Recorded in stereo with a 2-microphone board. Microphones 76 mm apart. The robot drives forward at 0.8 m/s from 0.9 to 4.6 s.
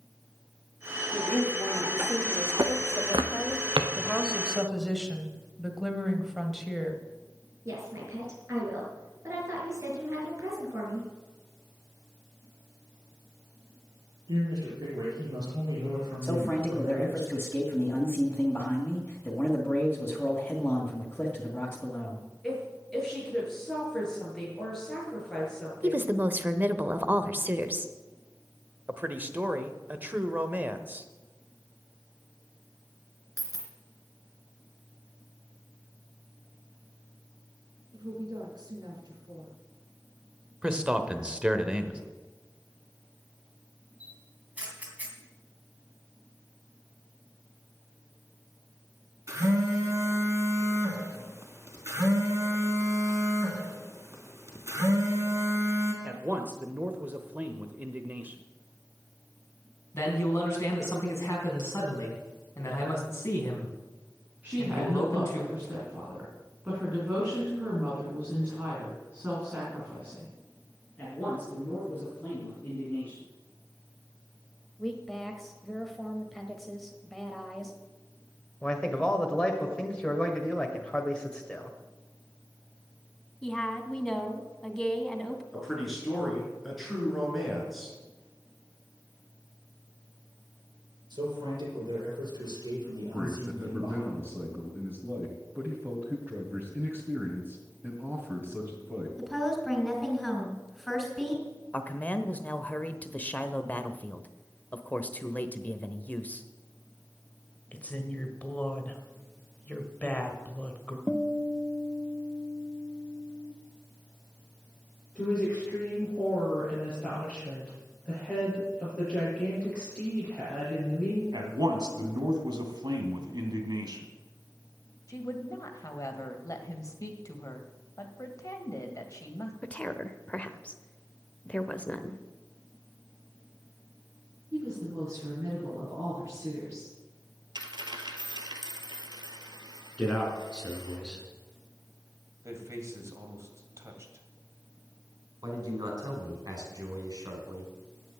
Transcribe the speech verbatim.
The house of supposition, the glimmering frontier. Yes, my pet, I will. But I thought you said you had a present for me. Dear Mister Bigwig, you must only go from So frantic were their efforts to escape from the unseen thing behind me that one of the braves was hurled headlong from the cliff to the rocks below. If if she could have suffered something or sacrificed something. He was the most formidable of all her suitors. A pretty story, a true romance. It will be dark soon after four. Chris stopped and stared at Amos. At once, the north was aflame with indignation. Then he will understand that something has happened suddenly, and that I must see him. She had no love for her stepfather, but her devotion to her mother was entire, self-sacrificing. At once, the north was aflame with indignation. Weak backs, veriform appendixes, bad eyes. When I think of all the delightful things you are going to do, I can hardly sit still. He had, we know, a gay and open... A pretty story, a true romance. So frantic were their efforts to escape from the Briggs had never been on a cycle in his life, but he felt Hoopdriver's inexperience and offered such advice. The post bring nothing home. First beat? Our command was now hurried to the Shiloh battlefield. Of course, too late to be of any use. It's in your blood. Your bad blood, girl. To his extreme horror and astonishment, the head of the gigantic steed had in me. At once, the north was aflame with indignation. She would not, however, let him speak to her, but pretended that she must... For terror, perhaps. There was none. He was the most formidable of all her suitors. Get out, said a voice. Their faces almost touched. Why did you not tell me? Asked Julius sharply.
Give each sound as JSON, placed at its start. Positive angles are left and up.
{"t": 1.1, "sound": "a woman speaking", "side_deg": 20, "distance_m": 3.0}
{"t": 2.6, "sound": "footsteps", "side_deg": -55, "distance_m": 1.6}
{"t": 4.0, "sound": "a woman speaking", "side_deg": -5, "distance_m": 1.2}
{"t": 7.7, "sound": "a woman speaking", "side_deg": -35, "distance_m": 5.5}
{"t": 14.3, "sound": "a man speaking", "side_deg": -55, "distance_m": 4.5}
{"t": 16.2, "sound": "a man speaking", "side_deg": 15, "distance_m": 2.5}
{"t": 22.4, "sound": "a woman speaking", "side_deg": 10, "distance_m": 6.5}
{"t": 25.8, "sound": "a woman speaking", "side_deg": -25, "distance_m": 0.9}
{"t": 28.9, "sound": "a man speaking", "side_deg": -25, "distance_m": 1.0}
{"t": 33.4, "sound": "a dropped coin", "side_deg": 50, "distance_m": 2.5}
{"t": 37.9, "sound": "a woman speaking", "side_deg": -60, "distance_m": 4.5}
{"t": 40.6, "sound": "a man speaking", "side_deg": -15, "distance_m": 1.1}
{"t": 44.0, "sound": "a camera shutter", "side_deg": -20, "distance_m": 2.5}
{"t": 49.3, "sound": "a phone buzzing", "side_deg": -45, "distance_m": 3.0}
{"t": 56.0, "sound": "a man speaking", "side_deg": -25, "distance_m": 0.9}
{"t": 59.9, "sound": "a man speaking", "side_deg": 35, "distance_m": 3.5}
{"t": 64.4, "sound": "a woman speaking", "side_deg": -20, "distance_m": 4.0}
{"t": 71.0, "sound": "a man speaking", "side_deg": 20, "distance_m": 5.5}
{"t": 74.8, "sound": "a woman speaking", "side_deg": 0, "distance_m": 1.2}
{"t": 78.6, "sound": "a man speaking", "side_deg": 10, "distance_m": 1.6}
{"t": 83.4, "sound": "a woman speaking", "side_deg": 5, "distance_m": 2.5}
{"t": 85.5, "sound": "a man speaking", "side_deg": 0, "distance_m": 5.5}
{"t": 91.1, "sound": "a man speaking", "side_deg": -70, "distance_m": 6.5}
{"t": 93.1, "sound": "a man speaking", "side_deg": -25, "distance_m": 2.5}
{"t": 99.2, "sound": "a woman speaking", "side_deg": -5, "distance_m": 4.0}
{"t": 101.7, "sound": "a man speaking", "side_deg": 25, "distance_m": 0.9}
{"t": 107.7, "sound": "a woman speaking", "side_deg": 20, "distance_m": 1.6}
{"t": 111.1, "sound": "a guitar", "side_deg": 10, "distance_m": 0.6}
{"t": 115.2, "sound": "a woman speaking", "side_deg": 15, "distance_m": 6.0}
{"t": 121.3, "sound": "a man speaking", "side_deg": -65, "distance_m": 2.5}
{"t": 125.1, "sound": "a woman speaking", "side_deg": 45, "distance_m": 1.7}
{"t": 129.6, "sound": "a woman speaking", "side_deg": 20, "distance_m": 0.9}
{"t": 134.5, "sound": "a woman speaking", "side_deg": -35, "distance_m": 6.0}
{"t": 137.6, "sound": "a dropped coin", "side_deg": -80, "distance_m": 1.6}
{"t": 140.0, "sound": "a man speaking", "side_deg": 10, "distance_m": 3.5}
{"t": 142.4, "sound": "a man speaking", "side_deg": -40, "distance_m": 2.0}
{"t": 145.4, "sound": "a man speaking", "side_deg": -60, "distance_m": 4.0}